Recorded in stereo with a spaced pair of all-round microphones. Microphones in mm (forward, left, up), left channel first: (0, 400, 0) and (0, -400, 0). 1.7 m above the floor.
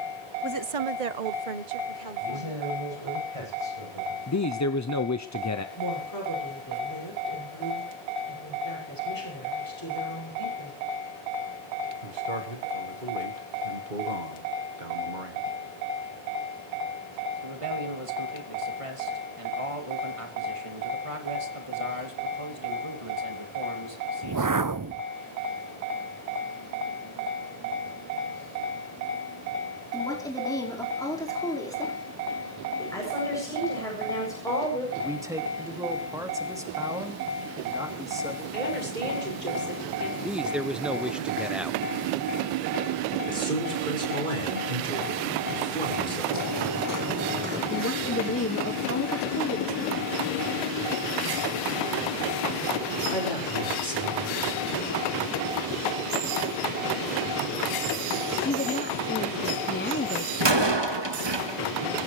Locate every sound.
0.4 s a woman speaking: 15° right (ahead or behind), 0.5 m; by 2.6 s 80° right, 2.0 m
2.2 s a man speaking: 35° right (ahead or behind), 9.5 m
4.3 s a man speaking: 25° left (ahead or behind), 0.6 m
5.8 s a woman speaking: 25° left (ahead or behind), 6.5 m
12.0 s a man speaking: 75° right (ahead or behind), 1.8 m
17.4 s a man speaking: 40° right (ahead or behind), 3 m
24.2 s a whoosh: 30° right (ahead or behind), 0.5 m
29.9 s a woman speaking: 5° left (ahead or behind), 4.5 m
32.8 s a woman speaking: 5° left (ahead or behind), 8 m
35.0 s a man speaking: 5° right (ahead or behind), 3 m
38.5 s a woman speaking: 65° right (ahead or behind), 6.5 m
40.2 s a man speaking: centre (ahead or behind), 0.5 m
43.3 s a man speaking: 80° right, 5.5 m
46.3 s footsteps: 35° right (ahead or behind), 3 m; by 47.6 s 10° right (ahead or behind), 3.5 m
47.7 s a woman speaking: 15° left (ahead or behind), 1.2 m
53.1 s a man speaking: 80° left, 4.5 m
58.5 s a woman speaking: 15° left (ahead or behind), 0.7 m
60.4 s a door slam: 30° right (ahead or behind), 1.4 m